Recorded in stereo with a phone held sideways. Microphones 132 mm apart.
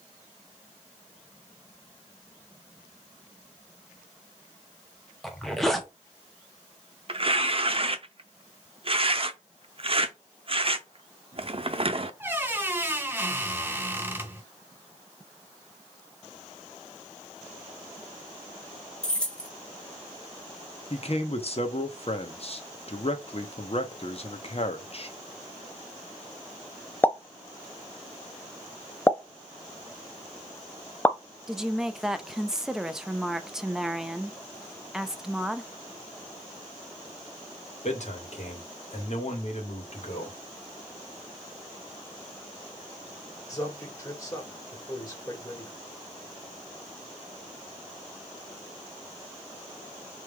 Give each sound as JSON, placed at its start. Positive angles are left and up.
{"t": 5.2, "sound": "a zipper", "side_deg": 0, "distance_m": 0.8}
{"t": 7.1, "sound": "tearing paper", "side_deg": -45, "distance_m": 0.5}
{"t": 12.2, "sound": "a squeak", "side_deg": -15, "distance_m": 1.7}
{"t": 19.0, "sound": "keys jangling", "side_deg": 5, "distance_m": 1.4}
{"t": 20.9, "sound": "a man speaking", "side_deg": 50, "distance_m": 0.9}
{"t": 27.0, "sound": "a pop", "side_deg": 15, "distance_m": 0.6}
{"t": 31.5, "sound": "a woman speaking", "side_deg": -5, "distance_m": 0.5}
{"t": 37.8, "sound": "a man speaking", "side_deg": 55, "distance_m": 1.7}
{"t": 43.5, "sound": "a man speaking", "side_deg": 25, "distance_m": 2.0}